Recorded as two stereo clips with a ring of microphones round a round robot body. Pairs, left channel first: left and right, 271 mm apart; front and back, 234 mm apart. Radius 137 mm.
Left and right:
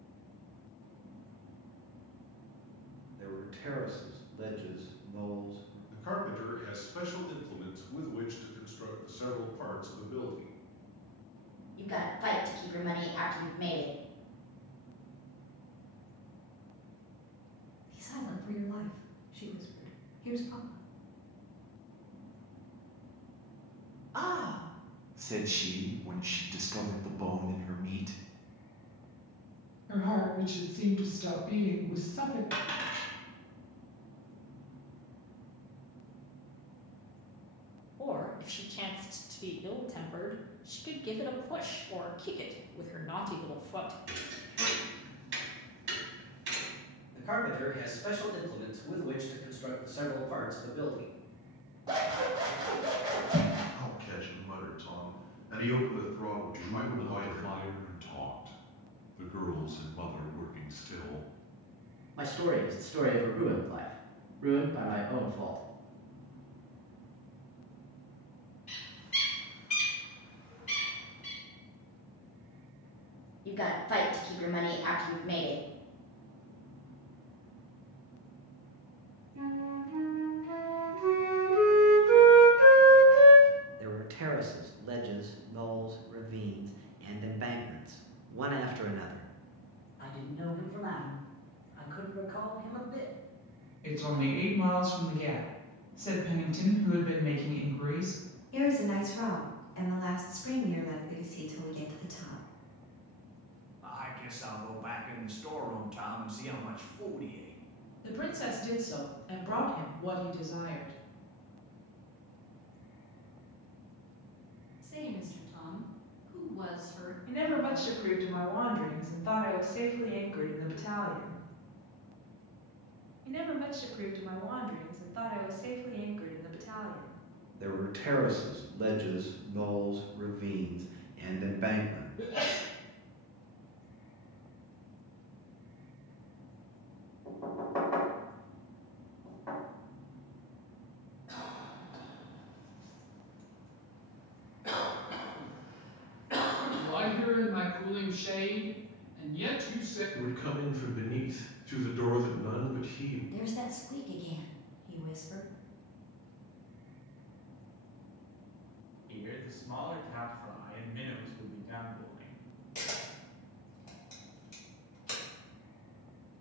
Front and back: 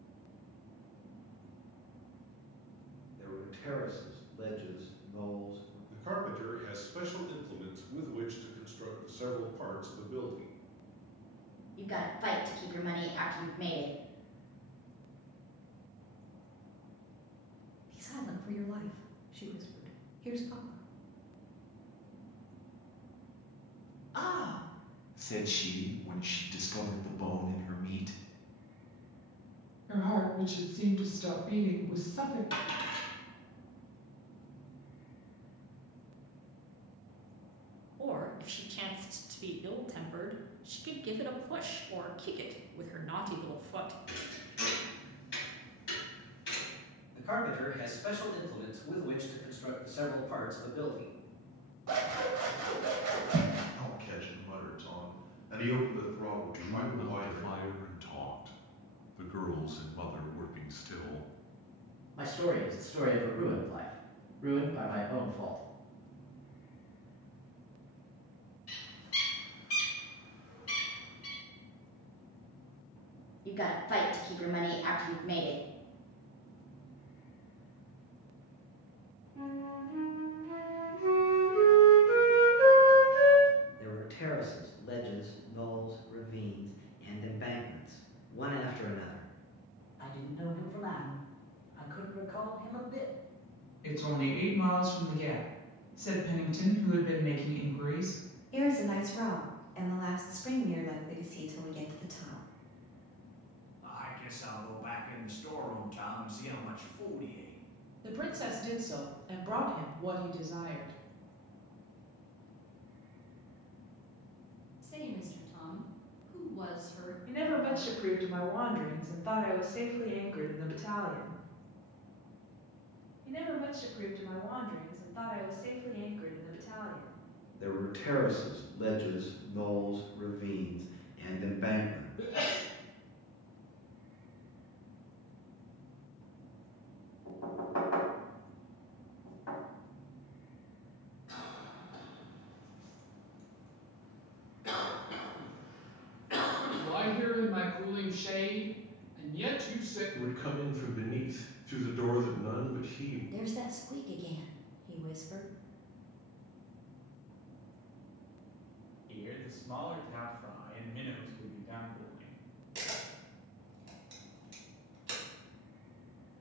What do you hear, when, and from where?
3.2 s a man speaking: 75° right, 0.8 m
5.9 s a man speaking: 120° left, 0.9 m
11.8 s a woman speaking: 60° left, 1.6 m
17.9 s a woman speaking: 90° left, 1.1 m
24.1 s a man speaking: 15° right, 0.6 m
29.9 s a woman speaking: 35° left, 1.3 m
32.5 s a dropped coin: 15° left, 1.0 m
38.0 s a woman speaking: 165° left, 0.6 m
44.1 s a thud: 45° right, 0.9 m
47.1 s a man speaking: 15° left, 1.3 m
51.9 s scissors: 165° right, 0.7 m
53.8 s a man speaking: 55° left, 1.6 m
56.5 s a man speaking: 25° left, 0.6 m
62.2 s a man speaking: 80° right, 0.9 m
68.7 s a bird: 25° left, 1.4 m
73.5 s a woman speaking: 40° left, 1.2 m
79.3 s a flute: 100° right, 0.9 m
83.8 s a man speaking: 50° right, 0.6 m
90.0 s a man speaking: 40° left, 1.6 m
93.8 s a woman speaking: 25° left, 1.6 m
98.5 s a woman speaking: 60° left, 1.8 m
103.8 s a man speaking: 5° right, 0.8 m
108.0 s a woman speaking: 110° left, 1.1 m
114.8 s a woman speaking: 65° left, 2.0 m
117.3 s a woman speaking: 85° left, 1.3 m
123.2 s a woman speaking: 75° right, 0.8 m
127.6 s a man speaking: 35° right, 0.7 m
132.2 s a sneeze: 30° left, 0.6 m
137.2 s knocking: 10° left, 1.7 m
141.3 s a cough: 10° left, 1.5 m
146.7 s a woman speaking: 90° left, 1.2 m
150.1 s a man speaking: 75° left, 1.6 m
153.3 s a woman speaking: 105° left, 0.8 m
159.1 s a man speaking: 60° left, 1.9 m
162.8 s a camera shutter: 150° left, 1.3 m